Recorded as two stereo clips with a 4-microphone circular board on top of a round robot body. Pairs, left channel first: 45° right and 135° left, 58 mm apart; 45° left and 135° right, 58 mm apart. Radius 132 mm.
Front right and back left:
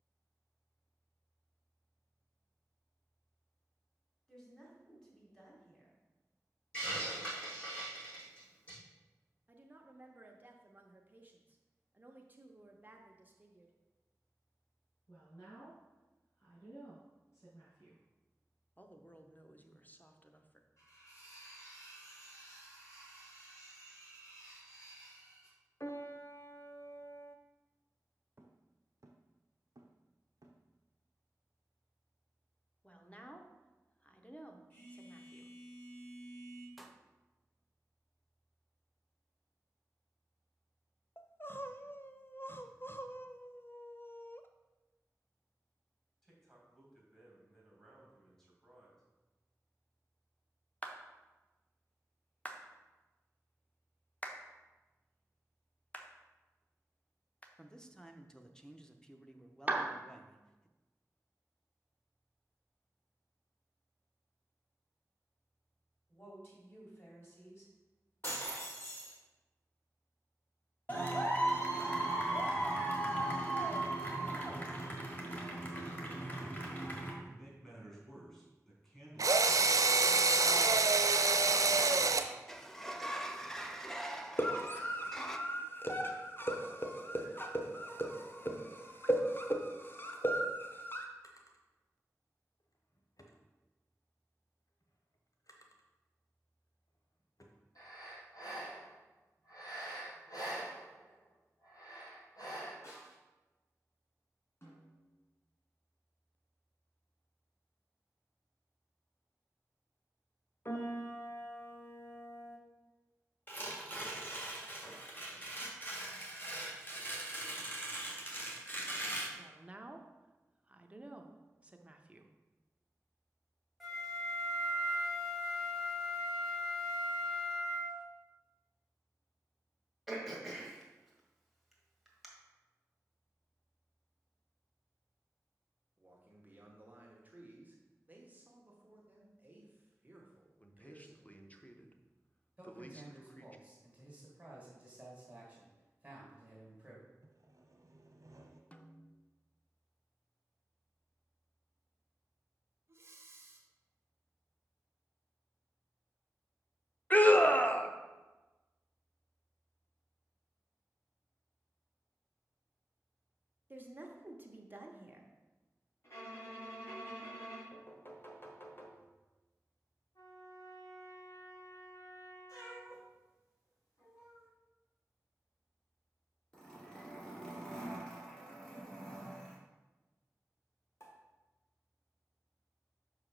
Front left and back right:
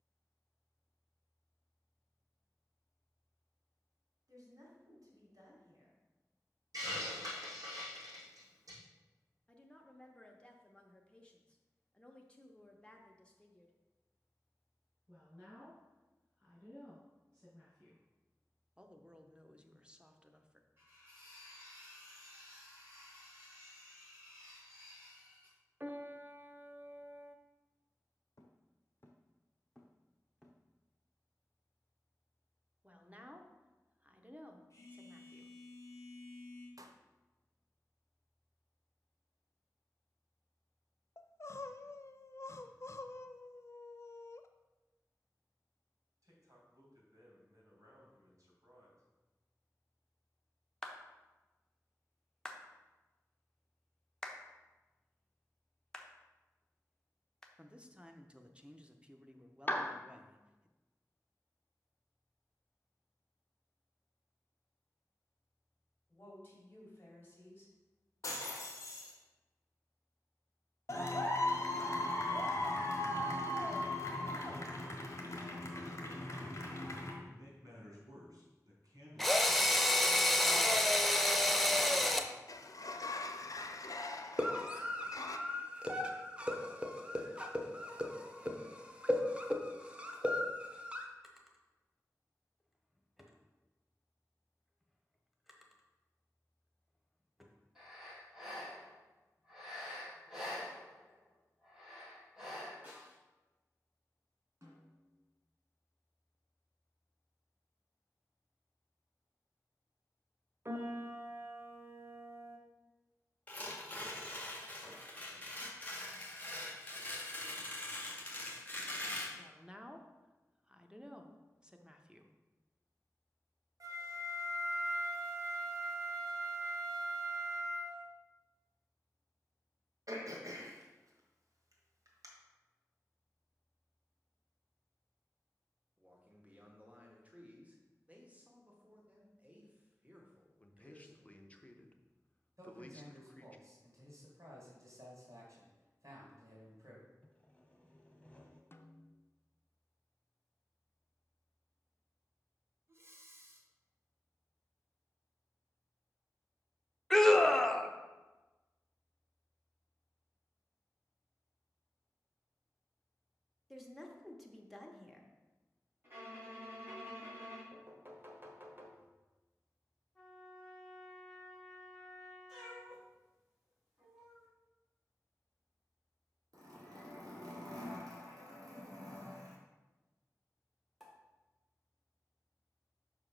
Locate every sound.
4.3 s a woman speaking: 125° right, 3 m
6.7 s a hiss: 110° right, 4 m
9.5 s a woman speaking: 105° left, 0.9 m
15.1 s a woman speaking: 80° right, 3.5 m
18.8 s a woman speaking: 75° right, 0.9 m
20.8 s cutlery clinking: 80° right, 3.5 m
25.8 s a piano: 80° right, 0.6 m
28.4 s footsteps: 80° left, 0.9 m; by 30.6 s 145° left, 1.2 m
32.8 s a woman speaking: 90° right, 1.0 m
34.7 s a phone buzzing: 5° left, 2.5 m
36.8 s a pop: 135° right, 0.6 m
41.2 s crying: 5° left, 0.5 m
46.2 s a man speaking: 125° right, 3.5 m
50.8 s a clap: 20° right, 1.1 m
57.6 s a man speaking: 100° right, 0.9 m
59.7 s a clap: 90° left, 1.1 m
66.1 s a woman speaking: 5° right, 3 m
68.2 s breaking glass: 10° left, 2 m
70.9 s a clap: 10° left, 1.6 m
77.2 s a man speaking: 125° right, 3.5 m
79.2 s a drill: 135° left, 0.6 m
82.5 s a sliding door: 40° left, 0.7 m
84.4 s a scream: 70° right, 1.1 m
91.2 s a drawer: 50° right, 1.1 m
97.8 s breathing: 55° right, 3 m
102.8 s a snare drum: 75° right, 3 m
104.6 s a snare drum: 90° right, 2.5 m
110.7 s a piano: 90° right, 1.1 m
113.5 s tearing paper: 5° right, 1.9 m
119.4 s a woman speaking: 170° left, 0.9 m
123.8 s a flute: 135° right, 1.9 m
130.1 s throat clearing: 135° right, 1.7 m
136.0 s a man speaking: 175° left, 1.5 m
140.6 s a man speaking: 5° right, 0.9 m
142.6 s a man speaking: 155° right, 2 m
147.2 s sawing: 115° left, 1.2 m
148.7 s a snare drum: 15° left, 0.6 m
152.9 s breathing: straight behind, 1.0 m
157.1 s a scream: 30° right, 0.9 m
163.7 s a woman speaking: 140° left, 1.2 m
166.0 s a violin: 85° right, 3 m
167.7 s knocking: 85° right, 1.3 m
170.2 s a trumpet: 30° right, 1.3 m
172.5 s a cat meowing: 55° right, 3.5 m
176.5 s a zipper: 120° right, 3 m
181.0 s a pop: 40° right, 1.7 m